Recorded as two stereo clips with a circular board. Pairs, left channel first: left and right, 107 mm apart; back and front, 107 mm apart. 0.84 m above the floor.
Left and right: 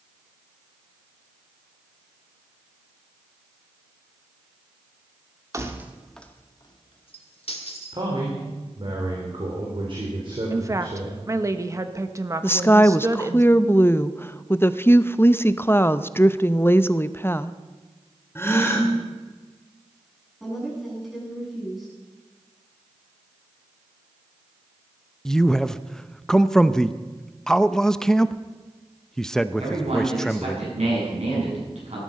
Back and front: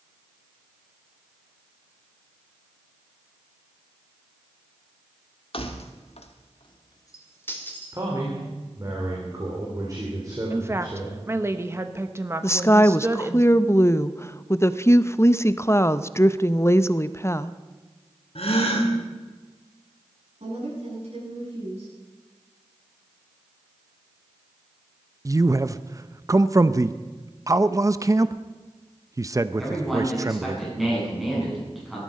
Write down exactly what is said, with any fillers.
Tommy, Marion called when she had set In the fact, sail. my lady had picked him up The when sky he was stood clear in... blue, with a few fleecy clouds drifting lazily past. Another tentative refuse. You have come from the outlaws' camp? He said with his voice trembling. Everyone suspected Ned and Nandit to come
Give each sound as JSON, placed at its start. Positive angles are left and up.
{"t": 5.5, "sound": "keys jangling", "azimuth_deg": -150, "distance_m": 1.5}
{"t": 7.9, "sound": "a man speaking", "azimuth_deg": -55, "distance_m": 3.5}
{"t": 10.5, "sound": "a woman speaking", "azimuth_deg": -50, "distance_m": 1.0}
{"t": 12.4, "sound": "a woman speaking", "azimuth_deg": 140, "distance_m": 0.6}
{"t": 18.4, "sound": "a gasp", "azimuth_deg": 155, "distance_m": 2.5}
{"t": 20.4, "sound": "a woman speaking", "azimuth_deg": 0, "distance_m": 7.5}
{"t": 25.2, "sound": "a man speaking", "azimuth_deg": 10, "distance_m": 0.5}
{"t": 29.6, "sound": "a man speaking", "azimuth_deg": -90, "distance_m": 8.0}